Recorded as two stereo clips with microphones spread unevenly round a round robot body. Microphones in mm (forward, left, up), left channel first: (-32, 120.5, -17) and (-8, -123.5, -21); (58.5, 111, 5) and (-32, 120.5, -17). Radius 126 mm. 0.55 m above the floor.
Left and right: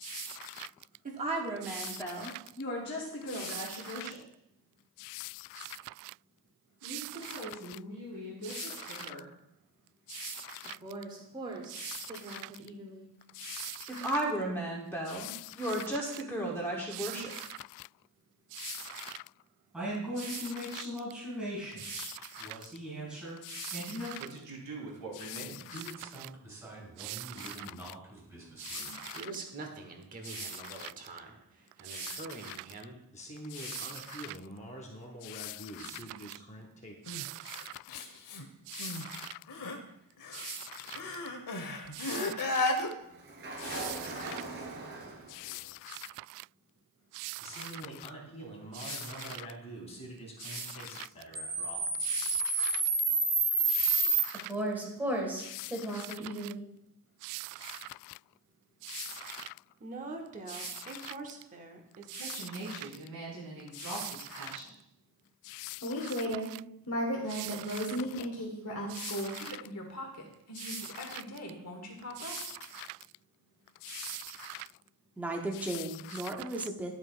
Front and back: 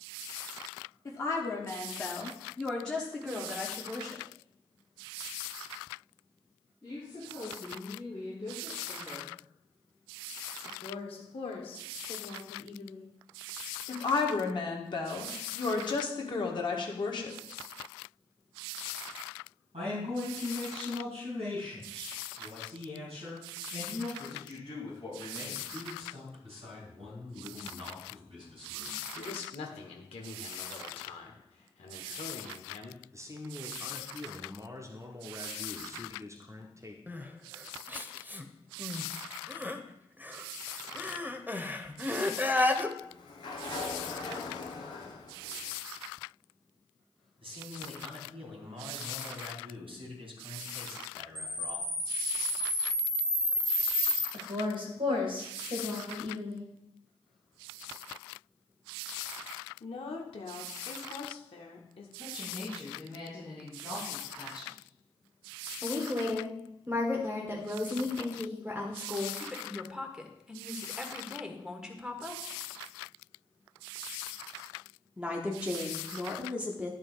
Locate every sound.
1.1 s a woman speaking: 65° right, 1.2 m; by 4.2 s 95° left, 2 m
6.8 s a woman speaking: 95° right, 5 m
10.7 s a woman speaking: 15° right, 1.3 m
13.9 s a woman speaking: 15° left, 1.5 m
19.7 s a man speaking: 170° right, 4.5 m
24.2 s a man speaking: 75° right, 3.5 m
25.7 s a man speaking: 165° right, 5 m
29.1 s a man speaking: 30° right, 1.1 m
33.1 s a man speaking: 150° left, 0.9 m
37.1 s crying: 100° left, 1.0 m
43.0 s a sliding door: 35° right, 1.6 m
47.4 s a man speaking: 160° left, 3 m
51.4 s a camera shutter: 160° right, 1.6 m
54.3 s a woman speaking: 165° right, 2.5 m
59.8 s a woman speaking: 30° right, 0.9 m
62.2 s a woman speaking: 100° right, 6 m
65.8 s a woman speaking: 115° left, 1.6 m
69.4 s a woman speaking: 100° left, 1.7 m
75.2 s a woman speaking: 160° right, 0.9 m